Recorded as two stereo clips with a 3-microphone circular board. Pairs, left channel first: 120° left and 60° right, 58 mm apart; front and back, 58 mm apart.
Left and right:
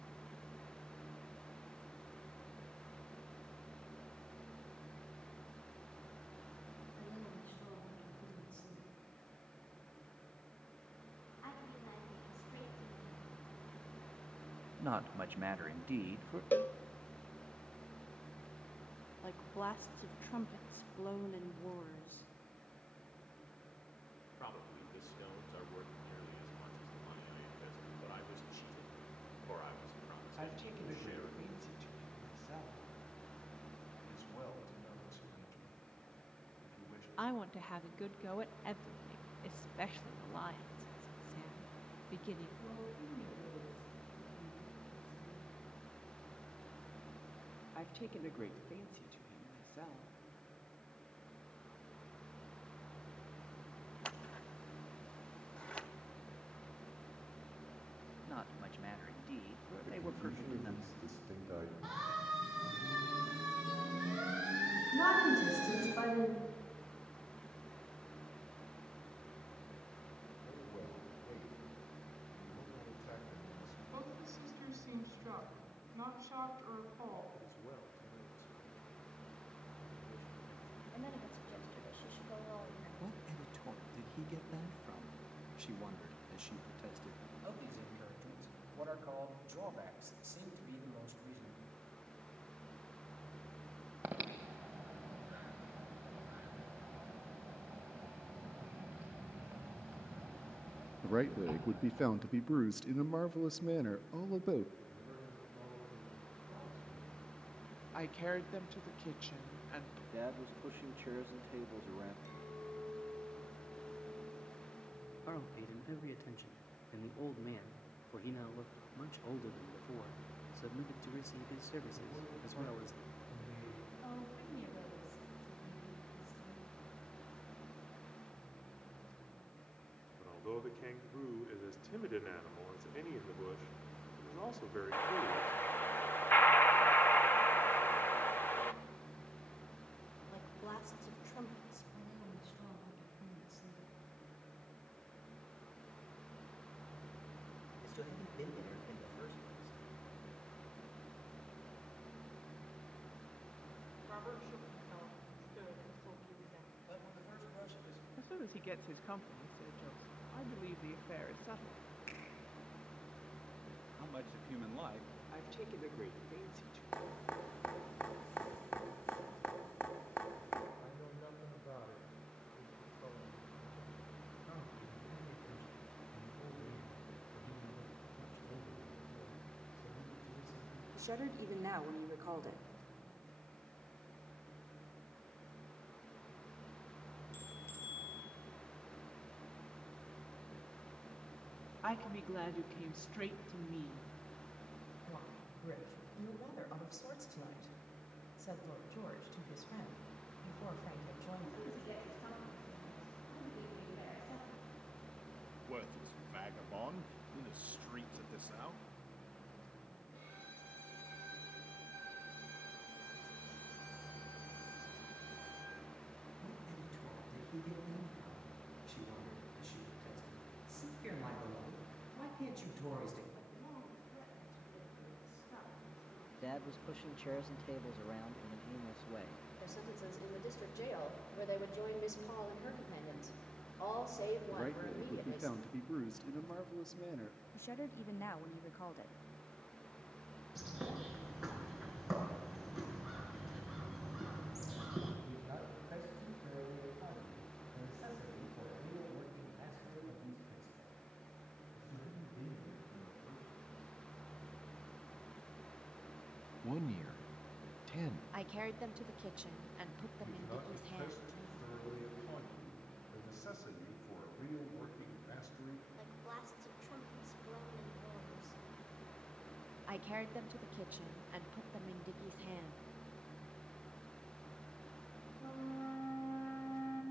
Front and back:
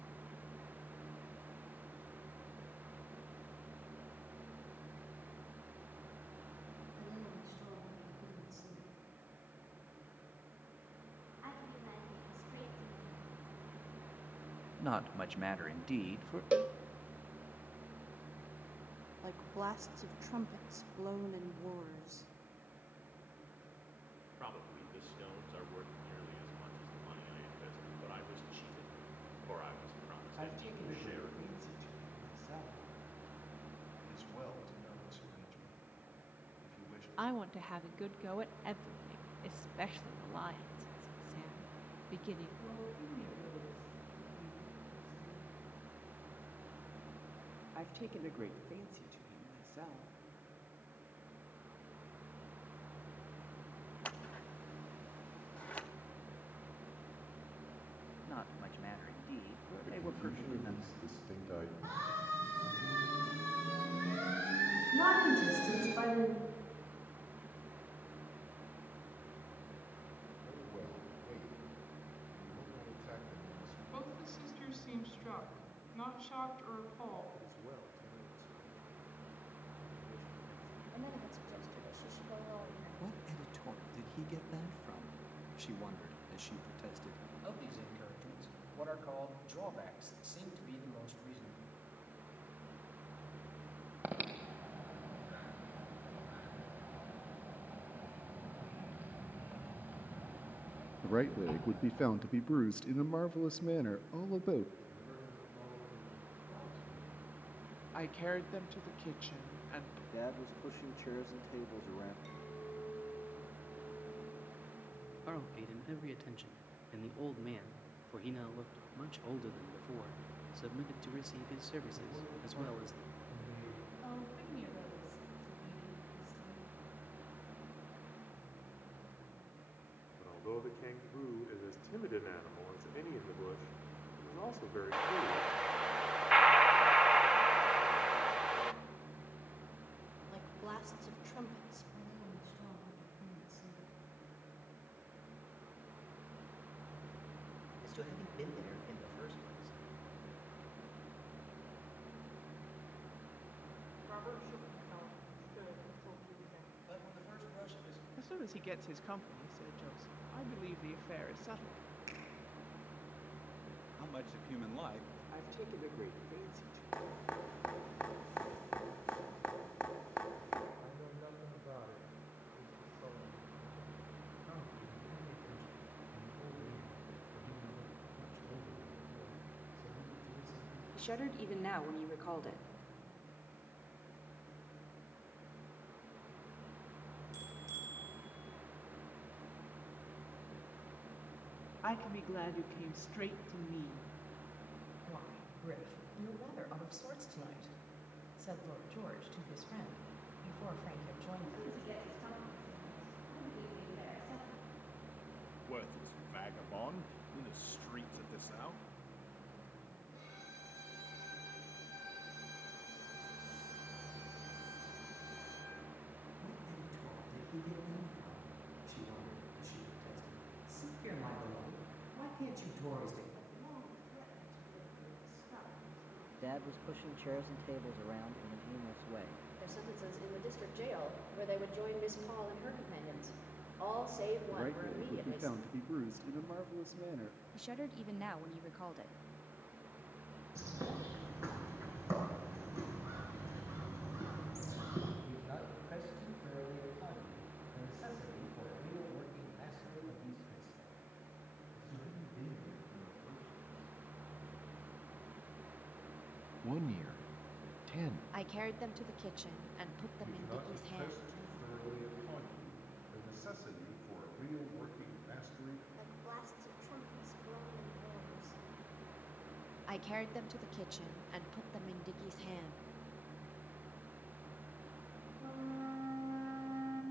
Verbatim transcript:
And then on the straw, you put in the syrup. I can do that again, straight through. Not much matter indeed, for like blasts of trumpets blown in wars. Probably the stones are worth nearly as much as the money I invested, but I was cheated, or I was promised I've taken a great fancy to it myself. It is well to know its arrangement. If you wish. I want to have a good go at everything, especially the lions, said Sam, beginning. Oh, give me a rose, said Hugh, hastily. I've taken a great fancy to him myself. Not much matter indeed, for they were perfect enough. Distinct items. Not in distance, but in... Very well, wait. We will not attack them unless... Both the sisters seem struck, not shocked or appalled. It is well to know its arrangement. If you wish, Catherine. And then had suggested that she should go alone. What editorial did he get that from? She wondered as she protested. Of these encouragements, what are called drawbacks seem to be the most reasonable. The right leg would be found to be bruised in a marvelous manner all about. The river has followed the frogs home. I carried them to the kitchen and... Dad was pushing chairs and tables around. Carl paid him every attention, and the old man, for he now looked much older than before, submitted to receive his services as well as... Oh, bring me a rose, said Hugh, hastily. But although the kangaroo is as timid an animal as any in the bush, it is also very cruel. Like blasts of trumpets. I lay on the straw where you put in the syrup. As to having been there in the first place. Robert shook himself and stood in sulky resentment. But when the first rush of his... As soon as he gets his company, said Joseph, I believe the affair is settled. How much of human life? I've taken a great fancy to it. I know nothing about it, whispered sullenly Franklin. Carl paid him every attention, and the old man, for he now looked much older than before, submitted to receive his... He shuddered even now when he recalled it. I can be glad you came straight to me. Why, Griff, you're rather out of sorts tonight, said Lord George to his friend, before Frank had joined them. As soon as he gets his company, said Joseph, I believe the affair is settled. Worthless vagabond, in the streets at this hour. What editorial did he get that from? She wondered as she protested. See here, my beloved, why can't you Tories do... But Maloney threatened to deliver the stuff in his boots. Dad was pushing chairs and tables around in an aimless way. Their sentences in the district jail, where they would join Miss Paul and her companions. All save one right were immediately... would be found to be bruised in a marvelous manner. He shuddered even now when he recalled it. We've got to press too thoroughly upon you the necessity for a real working mastery of these principles. As to having been there in the first place. One year. Ten. I carried them to the kitchen and put them We've in Vicky's hands. We've got to press too thoroughly upon you the necessity for a real working mastery. Like blasts of trumpets blown in wars. I carried them to the kitchen and put them in Dicky's hand.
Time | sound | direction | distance
7.0 | a woman speaking | 175° left | 9 m
11.4 | a woman speaking | 140° left | 7.5 m
14.8 | a man speaking | 100° right | 0.8 m
16.5 | a cowbell | 135° left | 0.6 m
19.2 | a woman speaking | 175° left | 0.9 m
24.4 | a man speaking | 125° left | 2.5 m
30.4 | a woman speaking | 150° right | 5 m
34.0 | a man speaking | 85° left | 4 m
37.2 | a woman speaking | 155° left | 0.6 m
42.6 | a woman speaking | 65° left | 7 m
47.8 | a woman speaking | 170° left | 1.3 m
54.0 | scissors | 55° left | 0.9 m
58.2 | a man speaking | 45° left | 1.1 m
59.9 | a man speaking | 105° right | 2.5 m
61.8 | a siren | 145° right | 5 m
64.9 | a woman speaking | 135° left | 7 m
70.5 | a man speaking | 110° left | 4.5 m
73.9 | a woman speaking | 80° right | 3 m
77.3 | a man speaking | 150° left | 2 m
80.9 | a woman speaking | 175° right | 3 m
83.0 | a man speaking | 100° right | 1.1 m
87.4 | a man speaking | 110° right | 3.5 m
94.0 | breathing | 120° right | 2.5 m
101.0 | a man speaking | 40° left | 0.5 m
104.8 | a man speaking | 115° right | 6.5 m
107.9 | a woman speaking | 55° left | 0.7 m
110.1 | a man speaking | 15° right | 0.9 m
112.2 | a clink | 90° left | 5.5 m
115.3 | a man speaking | 105° left | 1.1 m
122.0 | a man speaking | 165° right | 3.5 m
124.0 | a woman speaking | 95° left | 6 m
130.2 | a man speaking | 35° left | 1.3 m
134.9 | an explosion | 115° left | 1.0 m
140.3 | a woman speaking | 85° left | 2.5 m
141.9 | a woman speaking | 145° right | 6.5 m
147.8 | a man speaking | 90° left | 3 m
154.1 | a woman speaking | 145° right | 2.5 m
156.9 | a man speaking | 85° left | 5 m
158.2 | a woman speaking | 80° left | 0.6 m
162.1 | a finger snap | 165° left | 4.5 m
164.0 | a man speaking | 110° right | 0.8 m
165.3 | a woman speaking | 160° right | 2.0 m
166.9 | dripping | 65° left | 2.5 m
170.8 | a woman speaking | 170° left | 2.5 m
174.5 | a man speaking | 145° left | 3.5 m
180.9 | a woman speaking | 70° right | 1.5 m
187.3 | a bell | 165° left | 9.5 m
191.8 | a woman speaking | 50° left | 1.5 m
195.1 | a woman speaking | 110° left | 4 m
201.4 | a woman speaking | 135° left | 5 m
205.6 | a man speaking | 20° right | 0.8 m
210.1 | a violin | straight behind | 7.5 m
216.4 | a man speaking | 160° right | 8.5 m
223.3 | a woman speaking | 145° left | 7 m
226.4 | a man speaking | 170° right | 0.5 m
229.6 | a woman speaking | 130° left | 3.5 m
234.5 | a man speaking | 160° right | 1.2 m
237.5 | a woman speaking | 105° left | 0.6 m
240.6 | a bird | 145° right | 6.5 m
245.2 | a man speaking | 95° right | 4.5 m
251.7 | a man speaking | 120° left | 5.5 m
256.6 | a man speaking | 175° right | 0.6 m
258.3 | a woman speaking | 115° right | 0.5 m
260.2 | a man speaking | 130° left | 5 m
266.0 | a woman speaking | 150° right | 3 m
269.9 | a woman speaking | 105° right | 0.9 m
275.4 | a flute | 170° left | 3.5 m